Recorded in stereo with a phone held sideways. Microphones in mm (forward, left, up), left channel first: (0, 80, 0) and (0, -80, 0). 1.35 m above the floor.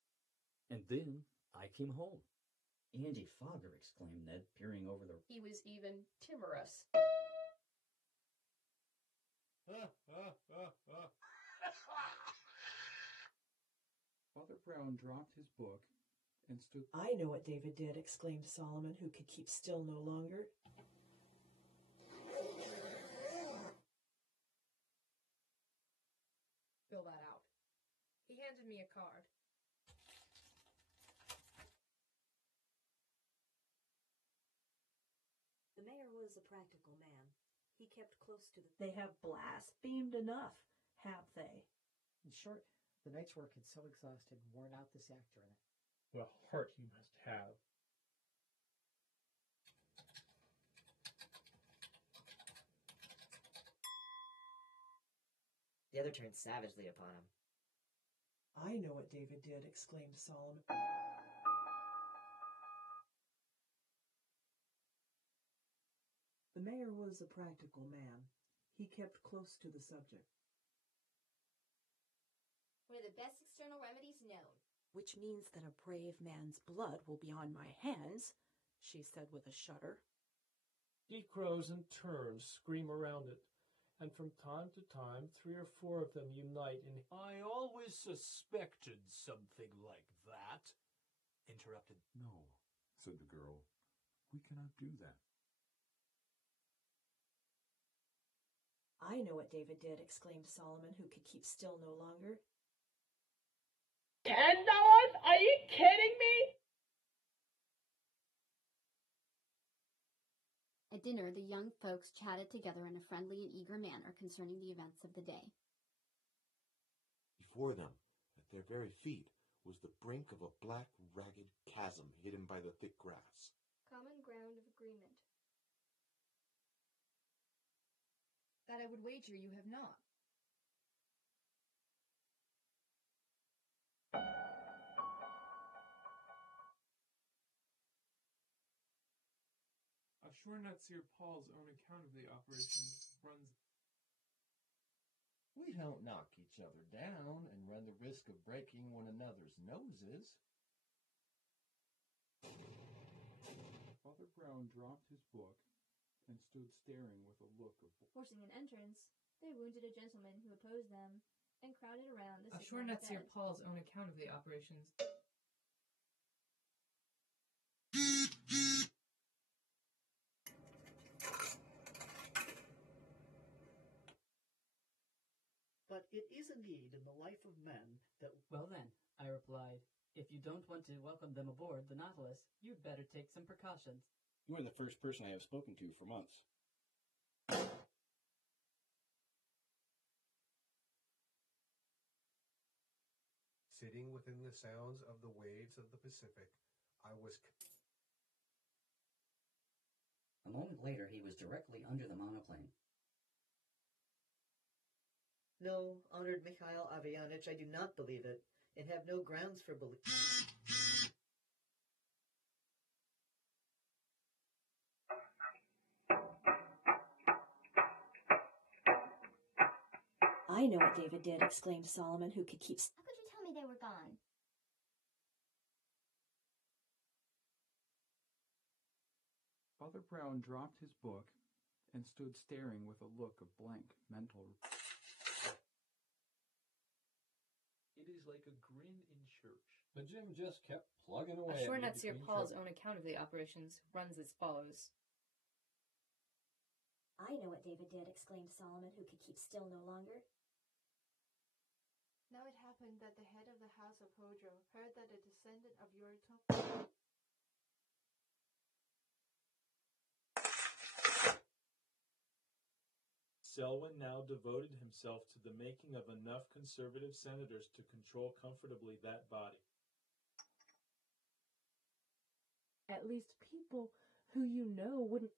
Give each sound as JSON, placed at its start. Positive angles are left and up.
{"t": 0.7, "sound": "a man speaking", "side_deg": -15, "distance_m": 0.5}
{"t": 2.9, "sound": "a man speaking", "side_deg": 0, "distance_m": 1.2}
{"t": 5.3, "sound": "a woman speaking", "side_deg": 5, "distance_m": 1.3}
{"t": 6.9, "sound": "a piano", "side_deg": -60, "distance_m": 1.0}
{"t": 9.7, "sound": "laughter", "side_deg": 55, "distance_m": 0.8}
{"t": 11.2, "sound": "a cough", "side_deg": 15, "distance_m": 1.6}
{"t": 14.3, "sound": "a man speaking", "side_deg": -70, "distance_m": 0.8}
{"t": 16.9, "sound": "a woman speaking", "side_deg": -50, "distance_m": 1.0}
{"t": 20.6, "sound": "a zipper", "side_deg": 35, "distance_m": 0.7}
{"t": 26.9, "sound": "a woman speaking", "side_deg": 85, "distance_m": 0.6}
{"t": 29.9, "sound": "sawing", "side_deg": 0, "distance_m": 0.8}
{"t": 35.8, "sound": "a woman speaking", "side_deg": -60, "distance_m": 1.0}
{"t": 38.8, "sound": "a woman speaking", "side_deg": 0, "distance_m": 1.2}
{"t": 42.2, "sound": "a man speaking", "side_deg": 10, "distance_m": 0.6}
{"t": 46.1, "sound": "a man speaking", "side_deg": 80, "distance_m": 0.7}
{"t": 49.7, "sound": "typing on a keyboard", "side_deg": -65, "distance_m": 1.2}
{"t": 53.8, "sound": "a clink", "side_deg": 55, "distance_m": 0.8}
{"t": 55.9, "sound": "a man speaking", "side_deg": 75, "distance_m": 0.6}
{"t": 58.6, "sound": "a woman speaking", "side_deg": 70, "distance_m": 1.0}
{"t": 60.7, "sound": "a piano", "side_deg": 20, "distance_m": 0.9}
{"t": 66.5, "sound": "a woman speaking", "side_deg": -75, "distance_m": 0.7}
{"t": 72.9, "sound": "a woman speaking", "side_deg": 35, "distance_m": 1.3}
{"t": 74.9, "sound": "a woman speaking", "side_deg": -5, "distance_m": 0.5}
{"t": 81.1, "sound": "a man speaking", "side_deg": -30, "distance_m": 0.8}
{"t": 87.1, "sound": "a man speaking", "side_deg": -5, "distance_m": 0.6}
{"t": 92.1, "sound": "a man speaking", "side_deg": 20, "distance_m": 0.7}
{"t": 99.0, "sound": "a woman speaking", "side_deg": 0, "distance_m": 1.2}
{"t": 104.2, "sound": "a shout", "side_deg": 0, "distance_m": 1.0}
{"t": 110.9, "sound": "a woman speaking", "side_deg": 25, "distance_m": 0.6}
{"t": 117.4, "sound": "a man speaking", "side_deg": 40, "distance_m": 0.5}
{"t": 123.9, "sound": "a woman speaking", "side_deg": 5, "distance_m": 1.2}
{"t": 128.7, "sound": "a woman speaking", "side_deg": 70, "distance_m": 0.8}
{"t": 134.1, "sound": "a piano", "side_deg": 65, "distance_m": 1.4}
{"t": 140.2, "sound": "a woman speaking", "side_deg": -75, "distance_m": 0.8}
{"t": 142.5, "sound": "a chime", "side_deg": -45, "distance_m": 1.1}
{"t": 145.6, "sound": "a woman speaking", "side_deg": 60, "distance_m": 0.6}
{"t": 152.4, "sound": "an explosion", "side_deg": 40, "distance_m": 1.6}
{"t": 154.0, "sound": "a man speaking", "side_deg": -40, "distance_m": 0.8}
{"t": 158.2, "sound": "a woman speaking", "side_deg": 25, "distance_m": 0.9}
{"t": 162.5, "sound": "a woman speaking", "side_deg": 65, "distance_m": 1.3}
{"t": 165.0, "sound": "a cowbell", "side_deg": -5, "distance_m": 1.1}
{"t": 167.9, "sound": "a phone buzzing", "side_deg": 0, "distance_m": 0.7}
{"t": 170.5, "sound": "a dropped coin", "side_deg": -5, "distance_m": 1.1}
{"t": 175.9, "sound": "a man speaking", "side_deg": 60, "distance_m": 1.1}
{"t": 178.5, "sound": "a man speaking", "side_deg": 15, "distance_m": 1.6}
{"t": 184.5, "sound": "a man speaking", "side_deg": 45, "distance_m": 0.6}
{"t": 187.5, "sound": "a pop", "side_deg": -15, "distance_m": 1.1}
{"t": 193.7, "sound": "a man speaking", "side_deg": 10, "distance_m": 1.5}
{"t": 197.6, "sound": "a dropped coin", "side_deg": -30, "distance_m": 0.9}
{"t": 200.4, "sound": "a man speaking", "side_deg": -70, "distance_m": 1.0}
{"t": 205.6, "sound": "a man speaking", "side_deg": -65, "distance_m": 1.0}
{"t": 210.1, "sound": "a phone buzzing", "side_deg": 15, "distance_m": 1.6}
{"t": 215.1, "sound": "hammering", "side_deg": -55, "distance_m": 0.6}
{"t": 220.5, "sound": "a woman speaking", "side_deg": -45, "distance_m": 0.8}
{"t": 223.0, "sound": "a woman speaking", "side_deg": 10, "distance_m": 1.7}
{"t": 229.8, "sound": "a man speaking", "side_deg": 10, "distance_m": 0.7}
{"t": 234.6, "sound": "tearing paper", "side_deg": 35, "distance_m": 1.5}
{"t": 238.0, "sound": "a man speaking", "side_deg": 5, "distance_m": 1.2}
{"t": 239.9, "sound": "a man speaking", "side_deg": -50, "distance_m": 1.1}
{"t": 241.5, "sound": "a woman speaking", "side_deg": -50, "distance_m": 0.6}
{"t": 247.2, "sound": "a woman speaking", "side_deg": 20, "distance_m": 1.4}
{"t": 252.3, "sound": "a woman speaking", "side_deg": 10, "distance_m": 1.4}
{"t": 256.5, "sound": "a gunshot", "side_deg": -15, "distance_m": 0.5}
{"t": 260.4, "sound": "tearing paper", "side_deg": -15, "distance_m": 0.7}
{"t": 263.4, "sound": "a man speaking", "side_deg": 35, "distance_m": 1.1}
{"t": 270.4, "sound": "a clink", "side_deg": 60, "distance_m": 1.2}
{"t": 272.9, "sound": "a woman speaking", "side_deg": -20, "distance_m": 0.5}